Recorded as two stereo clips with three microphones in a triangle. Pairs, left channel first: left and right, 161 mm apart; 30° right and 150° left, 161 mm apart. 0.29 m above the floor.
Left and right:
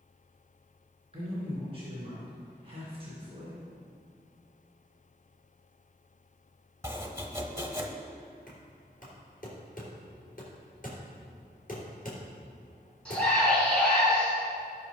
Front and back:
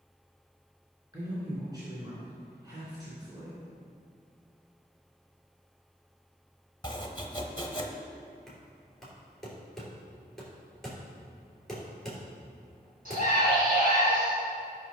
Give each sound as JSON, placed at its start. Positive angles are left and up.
{"t": 1.1, "sound": "a man speaking", "azimuth_deg": -145, "distance_m": 3.0}
{"t": 6.8, "sound": "chopping", "azimuth_deg": -35, "distance_m": 1.3}
{"t": 8.5, "sound": "knocking", "azimuth_deg": 55, "distance_m": 3.5}
{"t": 13.1, "sound": "a scream", "azimuth_deg": 175, "distance_m": 3.5}